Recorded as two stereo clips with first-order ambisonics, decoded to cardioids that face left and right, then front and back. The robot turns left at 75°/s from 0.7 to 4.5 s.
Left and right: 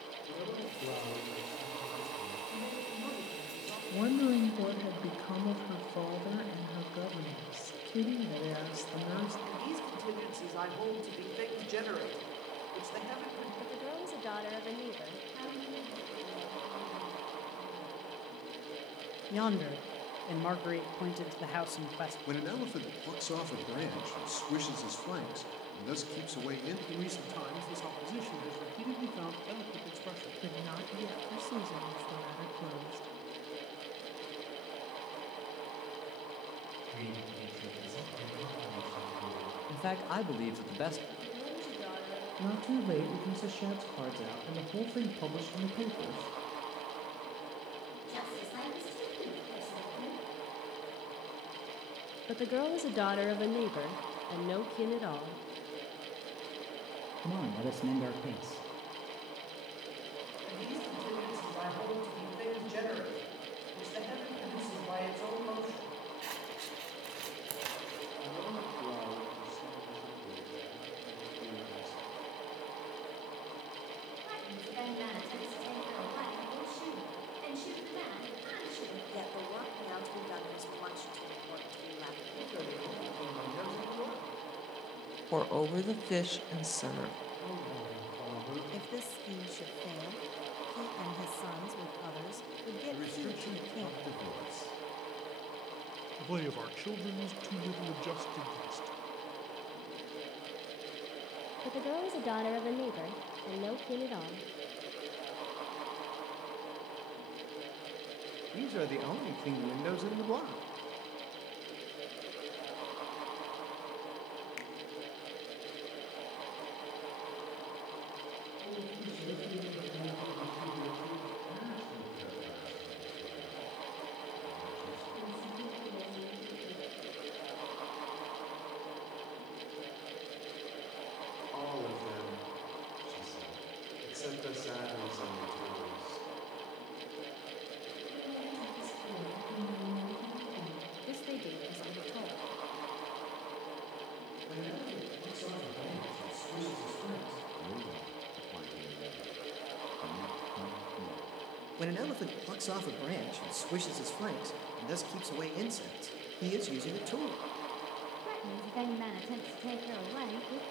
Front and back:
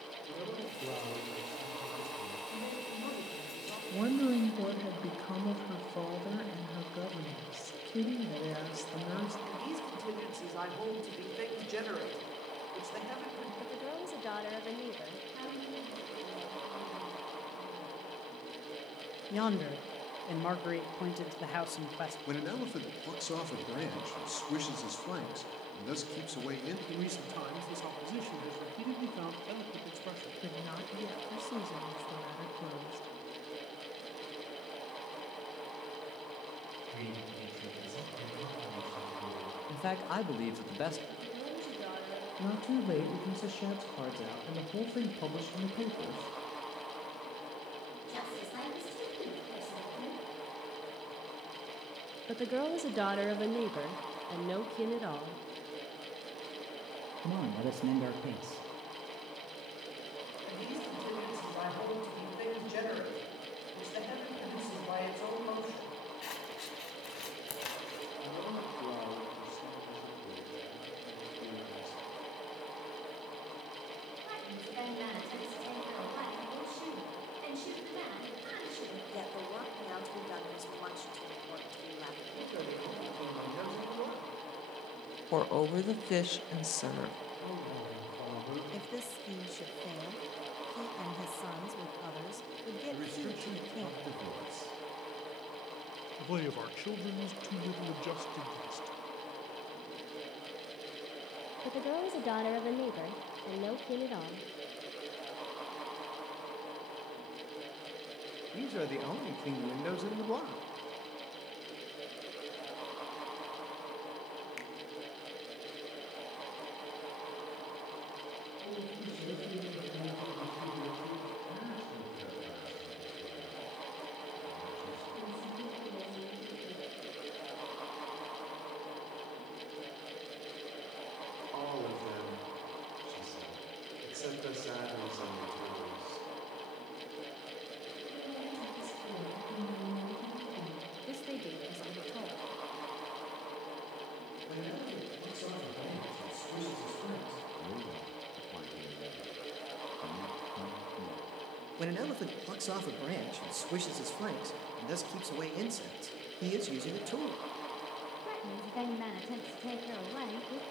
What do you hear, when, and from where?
0.2 s a man speaking: 110° left, 2.5 m; by 2.4 s 20° right, 2.5 m
2.5 s a woman speaking: 45° left, 2.5 m; by 3.8 s 55° right, 2.5 m
3.9 s a woman speaking: 120° left, 1.1 m; by 9.4 s 75° left, 1.1 m
9.5 s a woman speaking: 105° right, 2 m
13.6 s a woman speaking: 40° left, 0.9 m
15.3 s a woman speaking: 120° right, 7 m
19.3 s a man speaking: 50° left, 0.6 m
22.3 s a man speaking: 60° left, 1.2 m
26.9 s a man speaking: 160° right, 1.4 m
30.4 s a woman speaking: 60° right, 0.6 m
36.9 s a man speaking: 140° right, 7 m
39.7 s a man speaking: 50° left, 0.9 m
41.1 s a woman speaking: 165° left, 1.9 m
42.4 s a woman speaking: 40° right, 1.1 m
48.1 s a woman speaking: 50° left, 8.5 m
52.3 s a woman speaking: 100° left, 0.5 m
57.2 s a man speaking: 170° right, 0.8 m
60.5 s a woman speaking: straight ahead, 4 m
66.2 s scissors: 60° right, 2 m
68.2 s a man speaking: straight ahead, 2 m
74.2 s a woman speaking: 125° right, 4 m
79.1 s a woman speaking: 55° left, 1.6 m
82.3 s a man speaking: 160° left, 3 m
85.3 s a woman speaking: 15° left, 0.5 m
87.4 s a man speaking: 25° left, 1.8 m
88.7 s a woman speaking: 70° left, 0.5 m
92.9 s a man speaking: 125° left, 1.4 m
96.2 s a man speaking: 10° right, 0.5 m
101.6 s a woman speaking: 30° left, 0.5 m
108.5 s a man speaking: 80° right, 1.0 m
114.6 s a finger snap: 70° left, 0.9 m
118.6 s a man speaking: 55° left, 9 m
125.1 s a woman speaking: 80° left, 6 m
131.5 s a man speaking: 165° left, 3.5 m
138.0 s a woman speaking: 70° left, 7 m
141.1 s a woman speaking: 90° left, 1.5 m
144.5 s a man speaking: 25° left, 3.5 m
147.6 s a man speaking: 5° right, 1.0 m
151.8 s a man speaking: 140° right, 1.2 m
158.2 s a woman speaking: 70° right, 0.8 m